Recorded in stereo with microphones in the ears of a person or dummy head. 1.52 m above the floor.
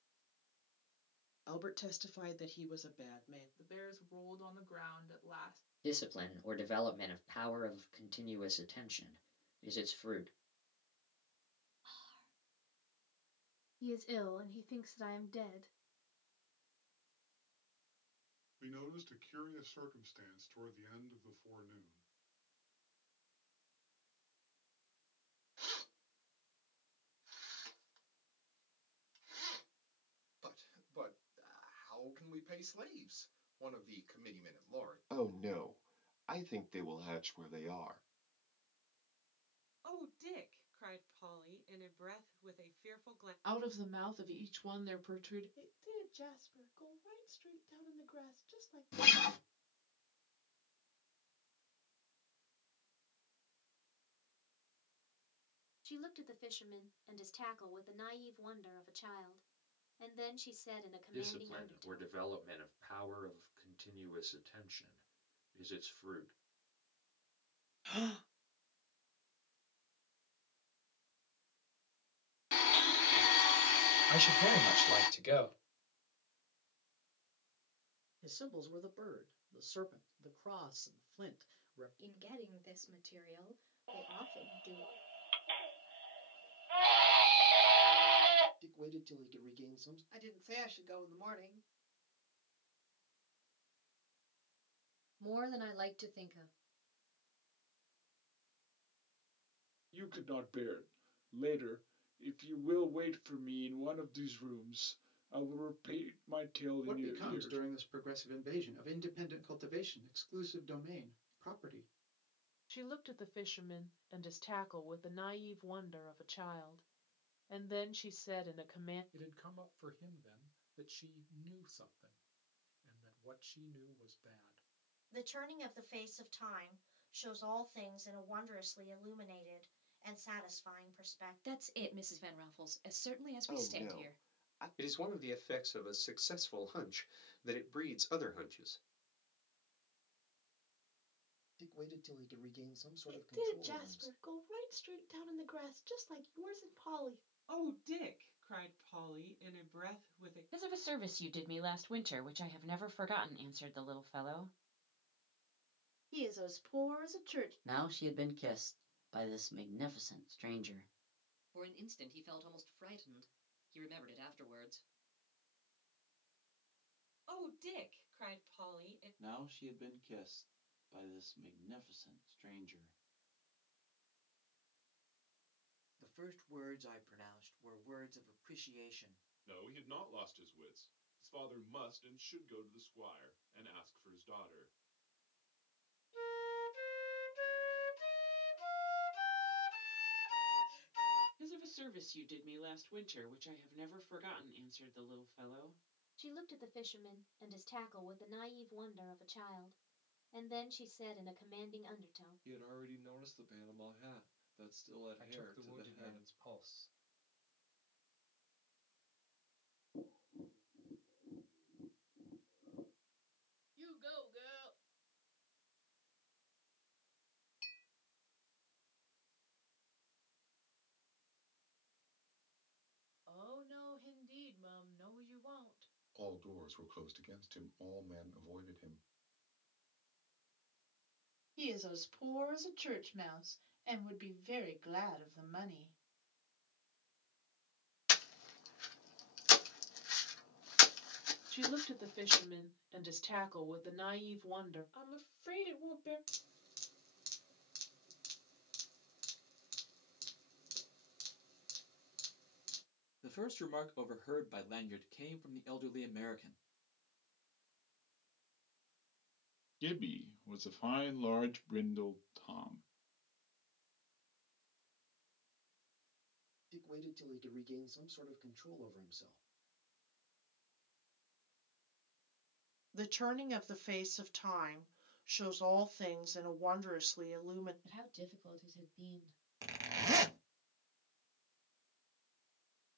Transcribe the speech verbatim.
Albert testified that he was a bad man. The bears rolled on the ground at last. Discipline, or development of power of continuous attention, is its fruit. He is ill, and he thinks that I am dead. We noticed a curious circumstance toward the end of the forenoon. But, but, uh, how can we pay slaves? One of the committeemen at large. Oh, no. I think they will hatch where they are. Oh, Dick, cried Polly, in a breath, with a fearful glance. Out of the mouth of each one there protruded. It did, Jasper. Go right straight down in the grass, just like that. She looked at the fisherman and his tackle with the naive wonder of a child. And then she said in a commanding Discipline, undertone, or development of power of continuous attention, is its fruit. I should very much like to go. His symbols were the bird, the serpent, the cross, and the flint. In getting this material, they often do. Dick waited till he could regain some. I didn't say I should go in the morning. More than I like to think of. You could not bear it. Later, if you will wait for me in one of these rooms, I will repeat my tale in your ears. What becomes during this progressive invasion of independent cultivation, exclusive domain, property? She looked at the fisherman and his tackle with the naive wonder of a child. And then she said in a command. It had come up for him then that she knew something, and that what she knew was bad. The turning of the face of time shows all things in a wondrously illuminated and satisfying perspective. That's it, Missus Van Raffles, as certainly as we oh, stand no. here. I... It is one of the effects of a successful hunch that it breeds other hunches. Dick waited till he could regain some sort it of control. It did, Jasper. Go right straight down in the grass, just like yours and Polly. Oh, Dick, cried Polly, in a breath with a... Because of a service you did me last winter, which I have never forgotten, answered the little fellow. He is as poor as a church. Now she had been kissed by this magnificent stranger. For an instant he felt almost frightened. He remembered it afterwards. Oh, Dick, cried Polly. In... Now she had been kissed by this magnificent stranger. The first words I pronounced were words of appreciation. No, he had not lost his wits. His father must and should go to the squire and ask for his daughter. Because of a service you did me last winter, which I have never forgotten, answered the little fellow. She looked at the fisherman and his tackle with the naive wonder of a child. And then she said in a commanding undertone. He had already noticed the Panama hat that still had I hair took the to wounded the head. Man's pulse. You go, girl. Oh, no, indeed, Mum. No, you won't. All doors were closed against him. All men avoided him. He is as poor as a church mouse, and would be very glad of the money. She looked at the fisherman and his tackle with a naive wonder. I'm afraid it won't bear... The first remark overheard by Lanyard came from the elderly American. Gibby was a fine, large-brindled Tom. Dick waited till he could regain some sort of control over himself. The turning of the face of time shows all things in a wondrously illuminated... But how difficult it had been.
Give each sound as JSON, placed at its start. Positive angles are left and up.
{"t": 1.5, "sound": "a woman speaking", "side_deg": 55, "distance_m": 0.6}
{"t": 3.6, "sound": "a woman speaking", "side_deg": 80, "distance_m": 1.0}
{"t": 5.8, "sound": "a man speaking", "side_deg": 25, "distance_m": 0.9}
{"t": 11.8, "sound": "whispering", "side_deg": -30, "distance_m": 0.9}
{"t": 13.8, "sound": "a woman speaking", "side_deg": 55, "distance_m": 0.5}
{"t": 18.6, "sound": "a man speaking", "side_deg": -65, "distance_m": 1.5}
{"t": 25.6, "sound": "keys jangling", "side_deg": -65, "distance_m": 1.7}
{"t": 30.4, "sound": "a man speaking", "side_deg": -85, "distance_m": 1.2}
{"t": 35.1, "sound": "a man speaking", "side_deg": -10, "distance_m": 0.7}
{"t": 39.8, "sound": "a woman speaking", "side_deg": -55, "distance_m": 0.6}
{"t": 43.4, "sound": "a woman speaking", "side_deg": -65, "distance_m": 0.9}
{"t": 45.6, "sound": "a woman speaking", "side_deg": 65, "distance_m": 1.2}
{"t": 48.9, "sound": "a guitar", "side_deg": 65, "distance_m": 0.6}
{"t": 55.9, "sound": "a woman speaking", "side_deg": 85, "distance_m": 0.8}
{"t": 61.1, "sound": "a man speaking", "side_deg": -80, "distance_m": 1.4}
{"t": 67.8, "sound": "a gasp", "side_deg": -5, "distance_m": 0.6}
{"t": 72.5, "sound": "a blender", "side_deg": 45, "distance_m": 1.1}
{"t": 74.1, "sound": "a man speaking", "side_deg": 50, "distance_m": 1.4}
{"t": 78.2, "sound": "a man speaking", "side_deg": -75, "distance_m": 0.8}
{"t": 82.0, "sound": "a woman speaking", "side_deg": -15, "distance_m": 1.1}
{"t": 83.9, "sound": "a baby crying", "side_deg": -60, "distance_m": 0.7}
{"t": 88.6, "sound": "a man speaking", "side_deg": -40, "distance_m": 1.3}
{"t": 90.1, "sound": "a woman speaking", "side_deg": -40, "distance_m": 1.3}
{"t": 95.2, "sound": "a woman speaking", "side_deg": -80, "distance_m": 1.1}
{"t": 99.9, "sound": "a man speaking", "side_deg": -30, "distance_m": 1.0}
{"t": 106.8, "sound": "a man speaking", "side_deg": -45, "distance_m": 1.5}
{"t": 112.7, "sound": "a woman speaking", "side_deg": 25, "distance_m": 0.5}
{"t": 119.1, "sound": "a man speaking", "side_deg": -80, "distance_m": 0.9}
{"t": 125.1, "sound": "a woman speaking", "side_deg": -50, "distance_m": 1.8}
{"t": 131.4, "sound": "a woman speaking", "side_deg": -60, "distance_m": 0.8}
{"t": 133.5, "sound": "a man speaking", "side_deg": 15, "distance_m": 0.8}
{"t": 134.8, "sound": "a man speaking", "side_deg": 20, "distance_m": 1.0}
{"t": 141.6, "sound": "a man speaking", "side_deg": 15, "distance_m": 1.2}
{"t": 143.1, "sound": "a woman speaking", "side_deg": -20, "distance_m": 1.2}
{"t": 147.5, "sound": "a woman speaking", "side_deg": -75, "distance_m": 1.3}
{"t": 150.5, "sound": "a woman speaking", "side_deg": -25, "distance_m": 0.5}
{"t": 156.1, "sound": "a woman speaking", "side_deg": -65, "distance_m": 0.6}
{"t": 157.7, "sound": "a man speaking", "side_deg": -60, "distance_m": 0.8}
{"t": 161.5, "sound": "a man speaking", "side_deg": -55, "distance_m": 0.9}
{"t": 167.3, "sound": "a woman speaking", "side_deg": -50, "distance_m": 1.7}
{"t": 169.2, "sound": "a man speaking", "side_deg": -35, "distance_m": 1.6}
{"t": 176.0, "sound": "a man speaking", "side_deg": -80, "distance_m": 1.3}
{"t": 179.5, "sound": "a man speaking", "side_deg": -55, "distance_m": 1.9}
{"t": 186.1, "sound": "a flute", "side_deg": 40, "distance_m": 1.4}
{"t": 191.4, "sound": "a woman speaking", "side_deg": -55, "distance_m": 1.6}
{"t": 196.2, "sound": "a woman speaking", "side_deg": 25, "distance_m": 1.1}
{"t": 202.4, "sound": "a man speaking", "side_deg": -55, "distance_m": 1.0}
{"t": 205.2, "sound": "a man speaking", "side_deg": -25, "distance_m": 1.4}
{"t": 209.9, "sound": "tapping", "side_deg": 70, "distance_m": 0.9}
{"t": 213.8, "sound": "a child speaking", "side_deg": -65, "distance_m": 0.9}
{"t": 217.6, "sound": "a clink", "side_deg": 35, "distance_m": 1.5}
{"t": 223.3, "sound": "a woman speaking", "side_deg": -75, "distance_m": 1.5}
{"t": 226.2, "sound": "a man speaking", "side_deg": -35, "distance_m": 1.5}
{"t": 231.6, "sound": "a woman speaking", "side_deg": -50, "distance_m": 1.8}
{"t": 238.1, "sound": "breathing", "side_deg": 80, "distance_m": 0.6}
{"t": 241.5, "sound": "a woman speaking", "side_deg": -40, "distance_m": 1.2}
{"t": 244.9, "sound": "a woman speaking", "side_deg": 50, "distance_m": 1.3}
{"t": 246.3, "sound": "dripping", "side_deg": -55, "distance_m": 0.6}
{"t": 253.2, "sound": "a man speaking", "side_deg": 60, "distance_m": 0.6}
{"t": 259.8, "sound": "a man speaking", "side_deg": 35, "distance_m": 0.7}
{"t": 266.7, "sound": "a man speaking", "side_deg": -70, "distance_m": 1.5}
{"t": 272.9, "sound": "a woman speaking", "side_deg": -55, "distance_m": 0.7}
{"t": 277.8, "sound": "a woman speaking", "side_deg": -50, "distance_m": 1.9}
{"t": 279.6, "sound": "a zipper", "side_deg": -20, "distance_m": 0.6}